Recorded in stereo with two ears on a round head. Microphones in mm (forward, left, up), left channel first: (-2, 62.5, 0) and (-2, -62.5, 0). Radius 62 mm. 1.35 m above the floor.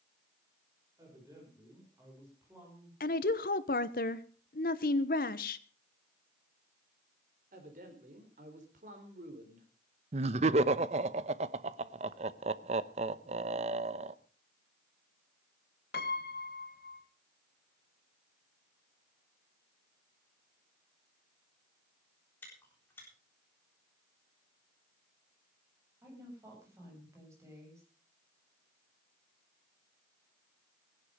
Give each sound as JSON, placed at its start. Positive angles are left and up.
{"t": 1.0, "sound": "a man speaking", "side_deg": -25, "distance_m": 6.5}
{"t": 3.0, "sound": "a woman speaking", "side_deg": 70, "distance_m": 1.1}
{"t": 7.5, "sound": "a man speaking", "side_deg": -60, "distance_m": 4.0}
{"t": 10.1, "sound": "laughter", "side_deg": -50, "distance_m": 0.9}
{"t": 15.9, "sound": "a piano", "side_deg": 75, "distance_m": 1.4}
{"t": 22.4, "sound": "chewing", "side_deg": 10, "distance_m": 8.5}
{"t": 26.0, "sound": "a woman speaking", "side_deg": -20, "distance_m": 8.0}